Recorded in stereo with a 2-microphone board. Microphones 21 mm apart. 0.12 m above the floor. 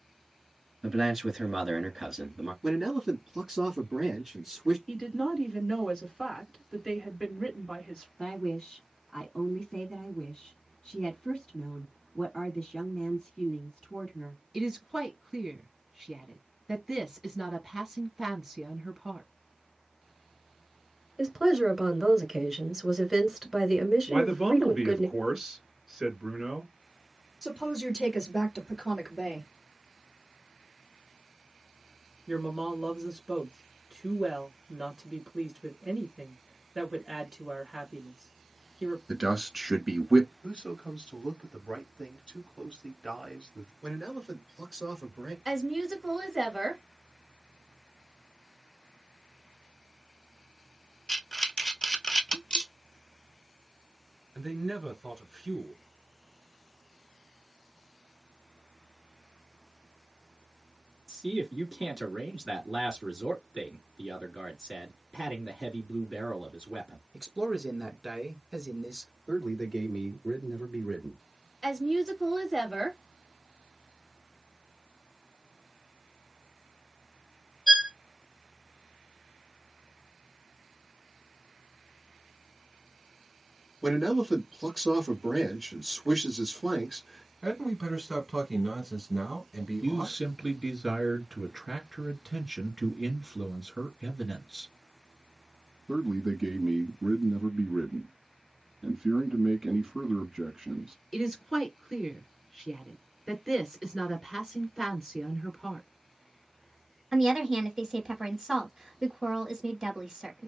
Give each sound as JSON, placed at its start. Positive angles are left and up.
{"t": 0.8, "sound": "a man speaking", "side_deg": -10, "distance_m": 1.5}
{"t": 2.6, "sound": "a man speaking", "side_deg": -10, "distance_m": 1.7}
{"t": 4.9, "sound": "a woman speaking", "side_deg": 25, "distance_m": 1.7}
{"t": 8.2, "sound": "a woman speaking", "side_deg": 40, "distance_m": 1.7}
{"t": 14.5, "sound": "a woman speaking", "side_deg": -15, "distance_m": 1.8}
{"t": 21.2, "sound": "a woman speaking", "side_deg": -5, "distance_m": 1.1}
{"t": 24.1, "sound": "a man speaking", "side_deg": 5, "distance_m": 1.4}
{"t": 27.4, "sound": "a woman speaking", "side_deg": 25, "distance_m": 1.6}
{"t": 32.3, "sound": "a woman speaking", "side_deg": -5, "distance_m": 1.2}
{"t": 39.1, "sound": "a man speaking", "side_deg": -15, "distance_m": 1.2}
{"t": 40.4, "sound": "a man speaking", "side_deg": 35, "distance_m": 1.3}
{"t": 43.8, "sound": "a man speaking", "side_deg": 15, "distance_m": 1.3}
{"t": 45.5, "sound": "a woman speaking", "side_deg": 0, "distance_m": 1.8}
{"t": 51.1, "sound": "breathing", "side_deg": 35, "distance_m": 0.6}
{"t": 54.4, "sound": "a man speaking", "side_deg": -10, "distance_m": 1.1}
{"t": 61.1, "sound": "a man speaking", "side_deg": 30, "distance_m": 2.0}
{"t": 67.1, "sound": "a man speaking", "side_deg": -15, "distance_m": 1.7}
{"t": 69.3, "sound": "a man speaking", "side_deg": 25, "distance_m": 1.6}
{"t": 71.6, "sound": "a woman speaking", "side_deg": 10, "distance_m": 2.0}
{"t": 77.7, "sound": "a violin", "side_deg": -25, "distance_m": 0.6}
{"t": 83.8, "sound": "a man speaking", "side_deg": 0, "distance_m": 1.4}
{"t": 87.4, "sound": "a man speaking", "side_deg": -15, "distance_m": 1.4}
{"t": 89.8, "sound": "a man speaking", "side_deg": -10, "distance_m": 2.0}
{"t": 95.9, "sound": "a man speaking", "side_deg": -15, "distance_m": 1.3}
{"t": 101.1, "sound": "a woman speaking", "side_deg": 15, "distance_m": 1.8}
{"t": 107.1, "sound": "a woman speaking", "side_deg": 0, "distance_m": 1.6}